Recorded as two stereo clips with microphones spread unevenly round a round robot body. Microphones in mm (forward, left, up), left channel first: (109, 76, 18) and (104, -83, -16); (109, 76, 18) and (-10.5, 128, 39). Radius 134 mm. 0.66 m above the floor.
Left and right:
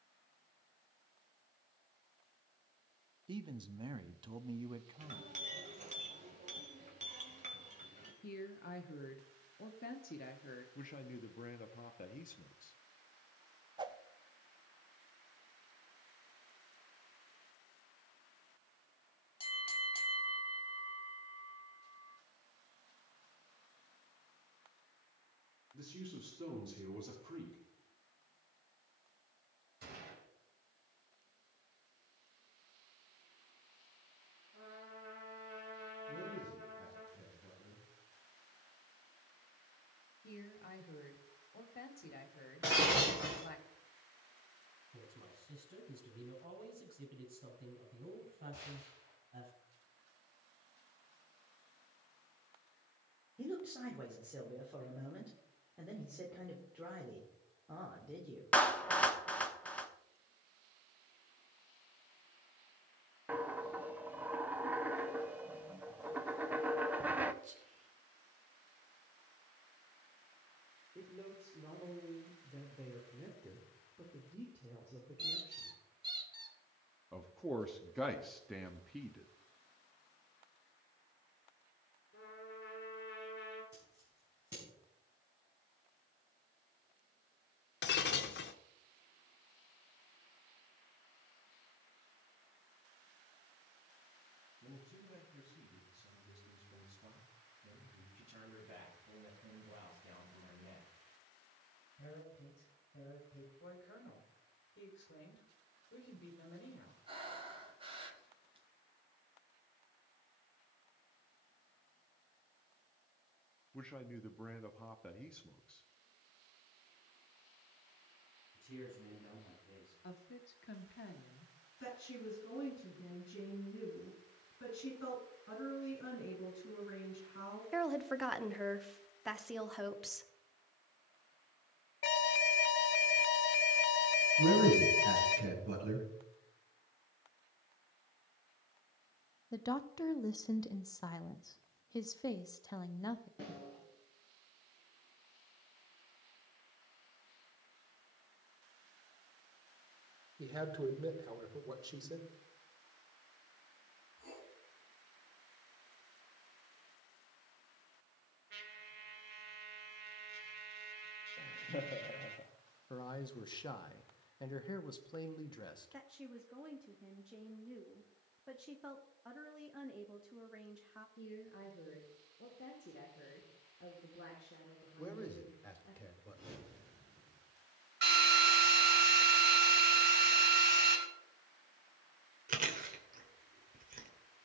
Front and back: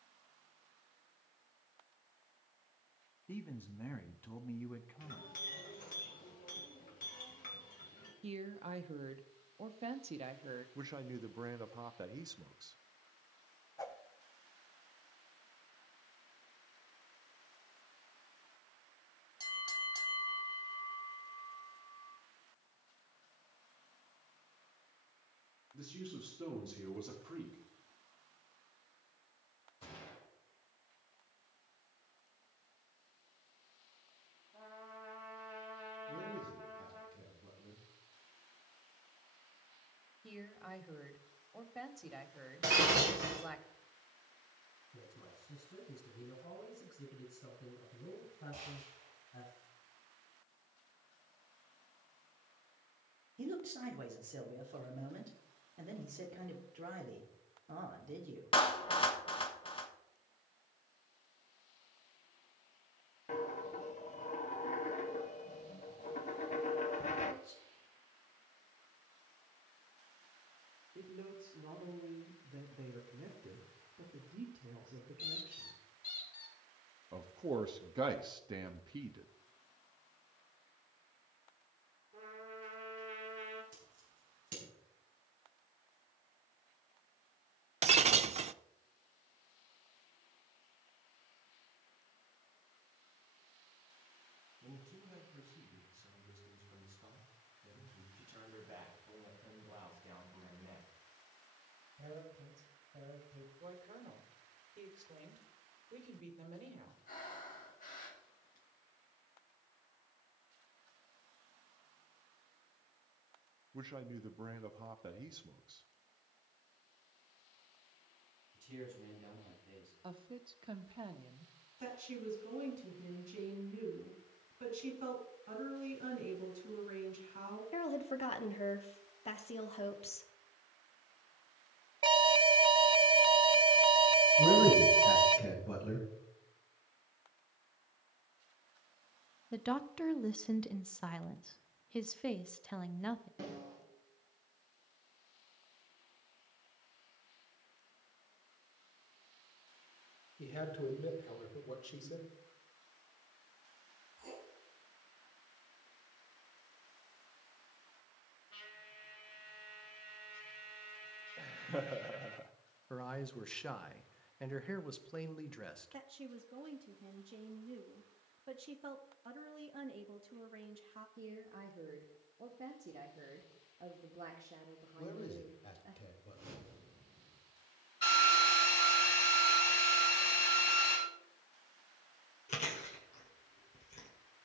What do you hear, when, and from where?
3.3 s a man speaking: 80° right, 0.6 m
5.0 s a clink: 50° right, 2.5 m
8.2 s a woman speaking: 125° left, 0.8 m
10.8 s a man speaking: 100° left, 0.6 m
13.8 s a whoosh: 65° right, 0.7 m
19.4 s a bell: 35° left, 1.2 m
25.7 s a man speaking: 145° right, 1.8 m
29.8 s a gunshot: 85° right, 3 m
34.5 s a trumpet: 140° right, 4.5 m
36.1 s a man speaking: 175° left, 5 m
40.2 s a woman speaking: 65° left, 1.4 m
42.6 s breaking glass: 175° right, 3.5 m
44.9 s a man speaking: 70° right, 5 m
48.5 s a gunshot: 150° left, 7.5 m
53.4 s a man speaking: 170° right, 1.8 m
58.5 s a clap: straight ahead, 1.2 m
63.3 s a dropped coin: 5° right, 0.8 m
67.4 s whispering: 80° right, 2 m
71.0 s a man speaking: 170° right, 1.3 m
75.2 s a squeak: 30° right, 3.5 m
77.1 s a man speaking: 160° right, 0.6 m
82.1 s a trumpet: 130° left, 2.5 m
83.7 s scissors: 170° right, 4.5 m
87.8 s breaking glass: 115° left, 0.5 m
94.6 s a man speaking: 155° right, 5 m
98.2 s a man speaking: 150° right, 5 m
102.0 s a man speaking: 145° left, 4.5 m
103.6 s a woman speaking: 130° left, 2.5 m
107.1 s breathing: 35° right, 2.5 m
113.7 s a man speaking: 170° right, 0.7 m
118.5 s a man speaking: 150° left, 4.5 m
120.0 s a woman speaking: 105° left, 1.1 m
121.8 s a woman speaking: 140° left, 4.5 m
127.7 s a woman speaking: 10° right, 1.2 m
132.0 s an alarm: 100° left, 0.6 m
134.4 s a man speaking: 95° right, 4 m
139.5 s a woman speaking: 25° left, 0.6 m
143.4 s a snare drum: 165° right, 6.5 m
150.4 s a man speaking: 35° right, 2.5 m
154.2 s writing: 145° left, 6 m
158.5 s a trumpet: 90° right, 1.4 m
161.4 s laughter: 55° left, 0.7 m
162.9 s a man speaking: 35° left, 1.0 m
165.9 s a woman speaking: 165° right, 1.0 m
171.2 s a woman speaking: 135° left, 1.6 m
175.0 s a man speaking: 5° left, 2 m
176.3 s a whoosh: 165° right, 3 m
178.0 s a drill: 90° right, 5.5 m
182.5 s chewing: 65° right, 1.7 m